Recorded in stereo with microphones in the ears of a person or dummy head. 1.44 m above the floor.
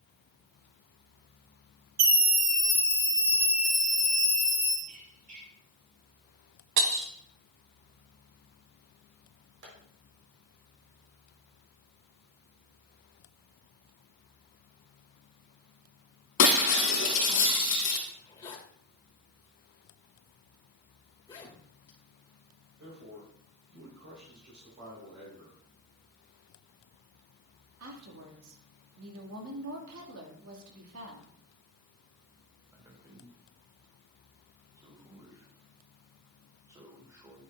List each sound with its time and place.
2.0 s a scream: 40° right (ahead or behind), 1.2 m; by 4.8 s 30° left (ahead or behind), 1.5 m
4.9 s a squeak: 35° right (ahead or behind), 4 m
6.8 s breaking glass: 60° right (ahead or behind), 1.0 m
9.6 s tapping: 60° right (ahead or behind), 4.5 m
16.4 s breaking glass: 70° left (ahead or behind), 3.5 m
18.1 s a zipper: 15° left (ahead or behind), 2 m
22.8 s a man speaking: 60° right (ahead or behind), 4.5 m
27.8 s a woman speaking: 70° right (ahead or behind), 2.5 m
32.7 s a man speaking: 5° right (ahead or behind), 3 m